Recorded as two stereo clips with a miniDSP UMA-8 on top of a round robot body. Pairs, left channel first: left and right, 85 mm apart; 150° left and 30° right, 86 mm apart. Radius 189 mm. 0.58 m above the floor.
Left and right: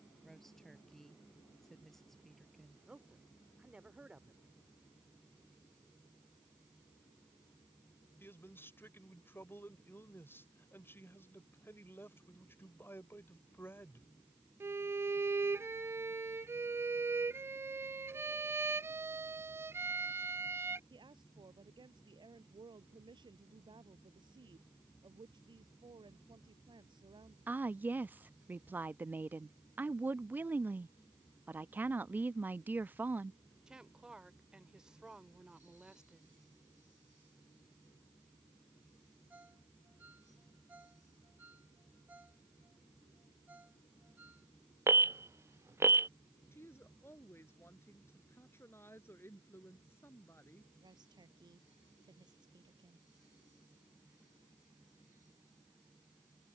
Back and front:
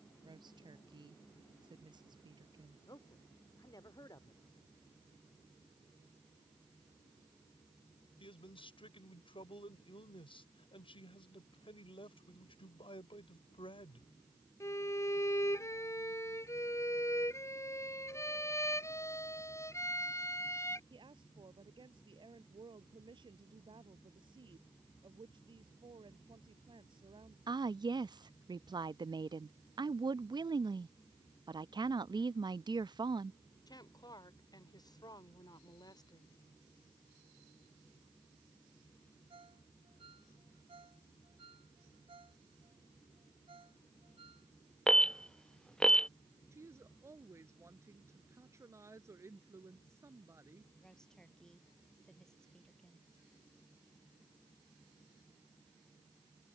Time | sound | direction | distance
0.2 | a woman speaking | 5° left | ?
2.9 | a man speaking | 170° right | ?
8.2 | a man speaking | 155° left | ?
14.6 | a violin | 155° right | ?
20.9 | a woman speaking | 60° right | ?
27.5 | a woman speaking | 25° right | ?
33.7 | a woman speaking | 170° right | ?
39.3 | a ringtone | 20° right | ?
44.9 | an alarm | 135° right | ?
46.5 | a woman speaking | 25° left | ?
50.8 | a woman speaking | 130° right | ?